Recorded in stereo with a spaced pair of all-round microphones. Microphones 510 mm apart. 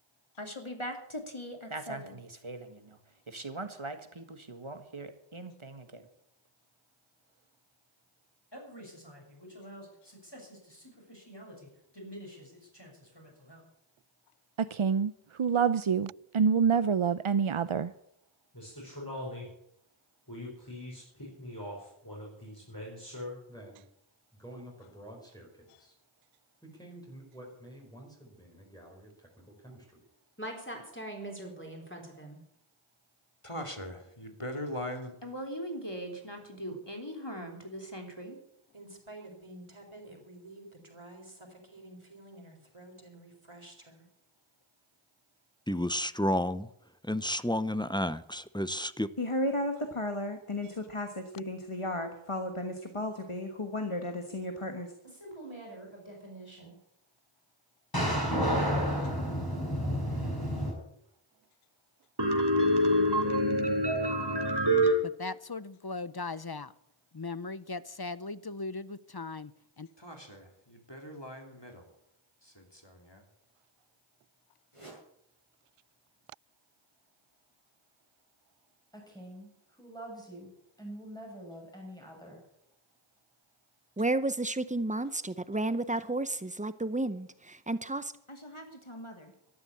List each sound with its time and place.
0.4 s a woman speaking: 70° left (ahead or behind), 2.5 m
1.7 s a man speaking: 70° right (ahead or behind), 1.8 m
8.5 s a man speaking: 55° left (ahead or behind), 6.5 m
14.6 s a woman speaking: 70° right (ahead or behind), 0.6 m
18.5 s a man speaking: 45° left (ahead or behind), 5 m
23.5 s a man speaking: 10° left (ahead or behind), 4.5 m
30.4 s a woman speaking: 20° left (ahead or behind), 4 m
33.4 s a man speaking: 85° left, 2.5 m
35.2 s a woman speaking: 55° left (ahead or behind), 3 m
38.7 s a woman speaking: 70° right (ahead or behind), 4 m
45.7 s a man speaking: 10° left (ahead or behind), 0.6 m
49.2 s a woman speaking: 80° left, 1.4 m
55.0 s a woman speaking: 65° left (ahead or behind), 5 m
57.9 s a door slam: 45° left (ahead or behind), 5.5 m
62.2 s a piano: 50° right (ahead or behind), 2.5 m
65.0 s a woman speaking: 45° left (ahead or behind), 0.7 m
70.0 s a man speaking: 55° left (ahead or behind), 3.5 m
74.7 s a whoosh: 85° left, 9.5 m
78.9 s a woman speaking: 10° left (ahead or behind), 6 m
84.0 s a woman speaking: 15° right (ahead or behind), 0.6 m
88.3 s a woman speaking: 70° left (ahead or behind), 1.8 m